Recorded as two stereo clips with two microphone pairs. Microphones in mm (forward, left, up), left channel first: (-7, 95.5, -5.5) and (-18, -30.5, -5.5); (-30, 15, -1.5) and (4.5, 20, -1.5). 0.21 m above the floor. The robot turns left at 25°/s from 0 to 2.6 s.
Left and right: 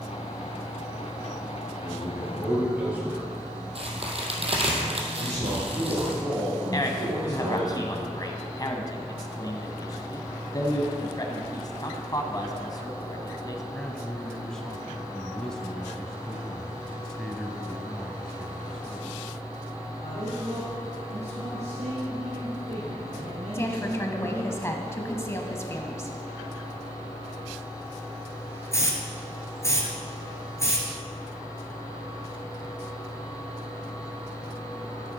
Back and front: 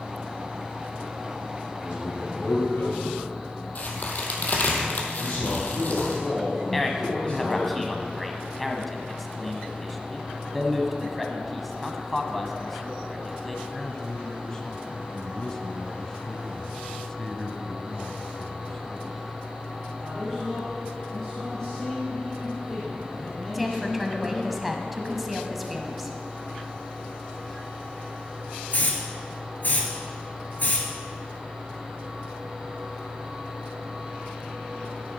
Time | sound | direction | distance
1.8 | a man speaking | 150° right | 3.5 m
3.8 | a crack | 135° right | 2.0 m
5.2 | a man speaking | 115° right | 4.5 m
6.7 | a man speaking | 100° left | 1.1 m
13.7 | a man speaking | 155° left | 1.0 m
19.9 | a man speaking | 105° right | 3 m
23.5 | a woman speaking | 85° left | 1.1 m
28.7 | a hiss | 150° left | 1.8 m